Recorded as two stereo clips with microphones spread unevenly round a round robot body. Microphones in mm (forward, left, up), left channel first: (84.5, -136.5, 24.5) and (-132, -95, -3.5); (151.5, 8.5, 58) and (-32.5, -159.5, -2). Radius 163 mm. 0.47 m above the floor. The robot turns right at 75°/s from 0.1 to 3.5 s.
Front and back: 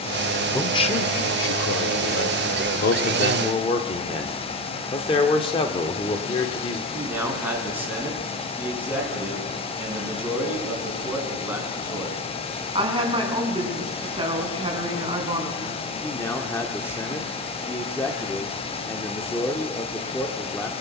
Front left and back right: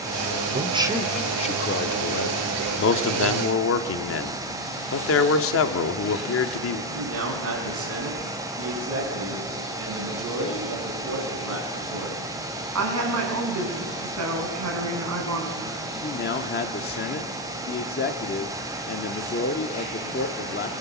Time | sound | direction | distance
0.5 | a man speaking | 100° right | 1.4 m
2.8 | a man speaking | straight ahead | 0.9 m
6.9 | a man speaking | 110° right | 5.5 m
12.8 | a woman speaking | 125° right | 4.5 m
16.0 | a man speaking | 75° left | 0.9 m